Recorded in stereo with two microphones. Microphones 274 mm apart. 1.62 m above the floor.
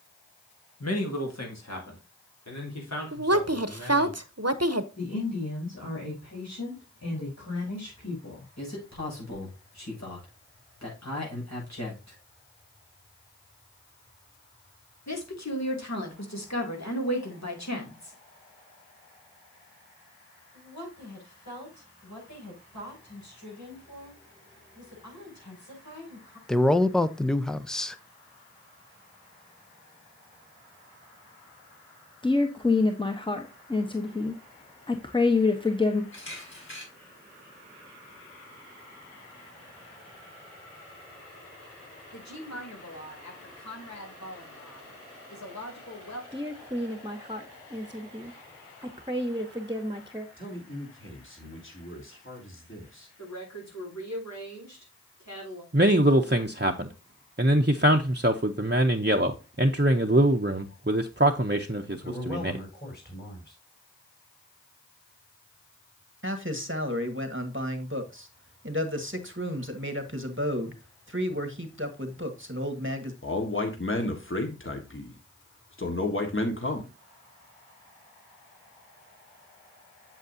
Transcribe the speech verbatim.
Many little things happened, and then he found himself what they had many... felt, what they had... The Indians are a patient and a clannish people. Is it possible, she thought, that I am abject? This peculiar talent was discovered and awakened by chance. What they had felt, what they had thought and striven for, was it all intensified? And... They were all about the new house. Dear Queen of my heart, answered he, I pray you to forgive me. The G minor ballade after Conrad Wallenbach is a logical well. Dear Queen of my heart, answered he, I pray you to forgive my character. Tell me any case in which you were as hard as this. The records were rearranged, cataloged. Many little things happened. And then he found himself with the man in yellow, entering a little room where this proclamation of his was to be well made. On our course to Mars. Half his salary went on buying books, and of the six rooms that made up his abode, three were heaped up with books and old magazines. All white men afraid Taipei, so no white men come.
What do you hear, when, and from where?
0.8 s a man speaking: 60° left (ahead or behind), 1.4 m; by 4.1 s 85° left, 5 m
3.1 s a woman speaking: 65° right (ahead or behind), 0.8 m
5.0 s a woman speaking: 65° left (ahead or behind), 3.5 m
8.6 s a man speaking: 75° left (ahead or behind), 6.5 m
15.1 s a woman speaking: 75° left (ahead or behind), 2.5 m
20.5 s a woman speaking: 85° left, 7 m
26.5 s a man speaking: centre (ahead or behind), 0.6 m
32.2 s a woman speaking: 15° left (ahead or behind), 0.9 m
36.1 s a camera shutter: 45° left (ahead or behind), 5 m
42.1 s a woman speaking: 80° left, 3 m
46.3 s a woman speaking: 20° right (ahead or behind), 0.9 m
50.4 s a man speaking: 45° left (ahead or behind), 3.5 m
53.2 s a woman speaking: 85° left, 6.5 m
55.7 s a man speaking: 40° right (ahead or behind), 0.6 m
62.0 s a man speaking: 35° left (ahead or behind), 5.5 m
66.2 s a man speaking: 45° right (ahead or behind), 1.7 m
73.2 s a man speaking: 45° left (ahead or behind), 1.5 m